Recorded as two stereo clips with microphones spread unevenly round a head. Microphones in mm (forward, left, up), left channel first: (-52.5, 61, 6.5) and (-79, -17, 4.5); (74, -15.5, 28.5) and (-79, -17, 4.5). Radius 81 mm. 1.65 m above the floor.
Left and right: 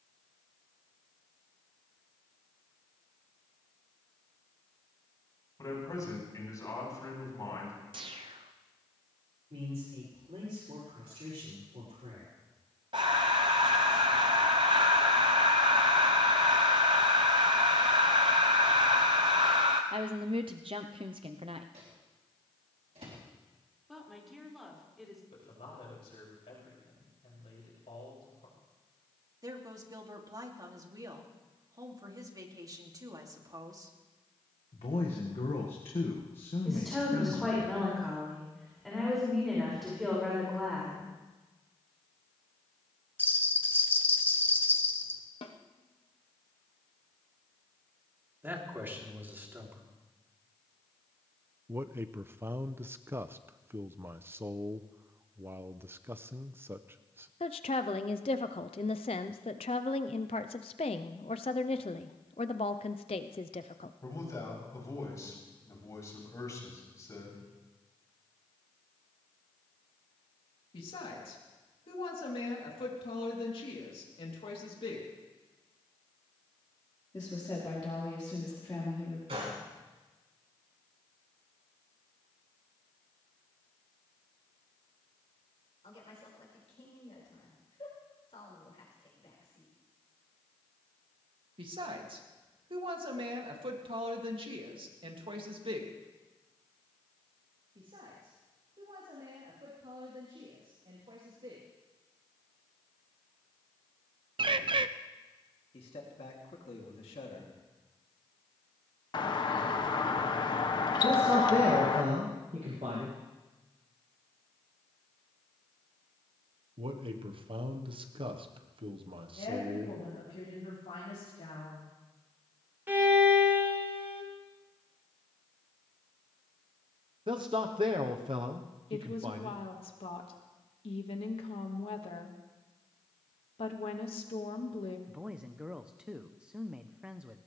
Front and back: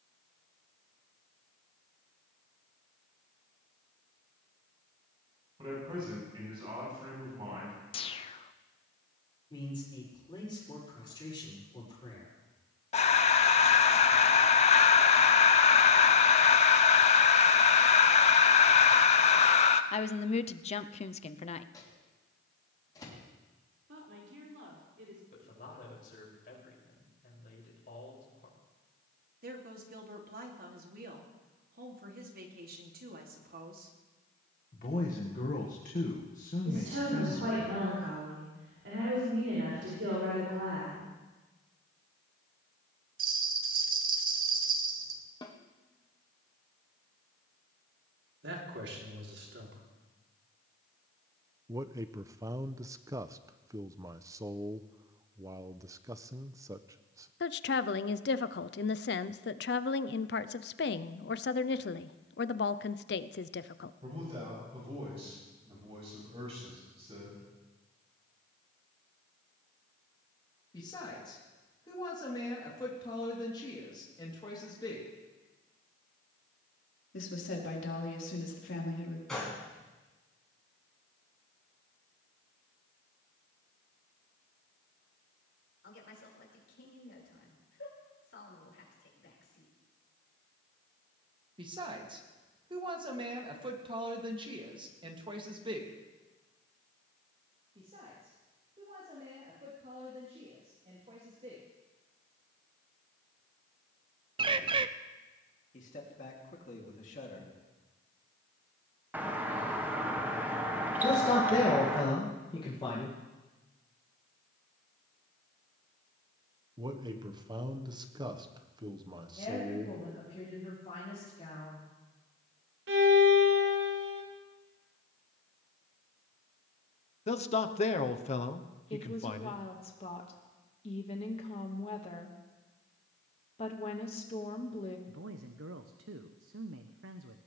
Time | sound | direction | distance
5.6 | a man speaking | 120° left | 9.5 m
7.9 | a whoosh | 55° right | 0.7 m
9.5 | a man speaking | 65° right | 6 m
12.9 | breathing | 50° right | 0.9 m
19.9 | a woman speaking | 50° right | 0.7 m
21.7 | a microwave | 65° right | 3.5 m
23.9 | a woman speaking | 165° left | 5.5 m
25.3 | a man speaking | 40° left | 6.5 m
29.4 | a woman speaking | 150° right | 2.5 m
34.7 | a man speaking | 45° left | 1.8 m
36.6 | a woman speaking | 160° left | 6 m
43.2 | a bell | 140° left | 1.4 m
45.4 | a snare drum | 70° left | 1.3 m
48.4 | a man speaking | 175° right | 3.5 m
51.7 | a man speaking | 110° right | 0.5 m
57.4 | a woman speaking | 30° left | 0.6 m
64.0 | a man speaking | 120° left | 8 m
70.7 | a woman speaking | 70° left | 3 m
77.1 | a woman speaking | 5° left | 4 m
79.3 | a gunshot | 85° right | 4.5 m
85.8 | a woman speaking | 20° left | 5 m
91.6 | a woman speaking | 120° right | 2.5 m
97.8 | a woman speaking | 125° right | 3.5 m
104.4 | a bird | 120° right | 0.6 m
105.7 | a man speaking | 45° left | 3 m
109.1 | a doorbell | 100° left | 1.4 m
111.0 | a man speaking | 60° right | 2.5 m
116.8 | a man speaking | 115° right | 1.3 m
119.4 | a woman speaking | 60° left | 4 m
122.9 | a violin | 170° right | 3 m
127.3 | a man speaking | 50° right | 1.0 m
128.9 | a woman speaking | 55° left | 1.7 m
135.1 | a man speaking | 175° left | 0.8 m